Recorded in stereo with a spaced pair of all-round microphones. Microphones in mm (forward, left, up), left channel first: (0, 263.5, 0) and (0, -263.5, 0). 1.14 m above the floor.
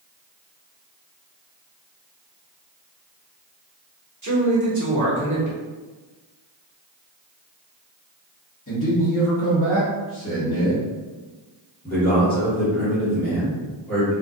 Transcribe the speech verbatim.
Generally, the two are connected. And didn't he ever come back? Said Ned. The gods of the primitive man? Or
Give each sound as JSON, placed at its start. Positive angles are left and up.
{"t": 4.2, "sound": "a man speaking", "side_deg": -35, "distance_m": 0.8}
{"t": 8.7, "sound": "a man speaking", "side_deg": 35, "distance_m": 1.2}
{"t": 11.8, "sound": "a man speaking", "side_deg": 15, "distance_m": 1.2}